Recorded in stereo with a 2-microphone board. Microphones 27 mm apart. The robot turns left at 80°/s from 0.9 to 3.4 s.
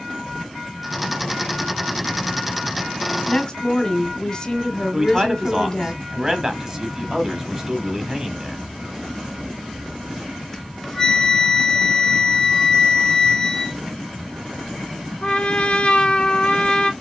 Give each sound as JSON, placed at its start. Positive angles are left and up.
{"t": 3.3, "sound": "a woman speaking", "side_deg": 25, "distance_m": 1.3}
{"t": 4.9, "sound": "a man speaking", "side_deg": -20, "distance_m": 1.1}
{"t": 10.5, "sound": "a flute", "side_deg": 10, "distance_m": 3.0}
{"t": 15.2, "sound": "a trumpet", "side_deg": 40, "distance_m": 1.1}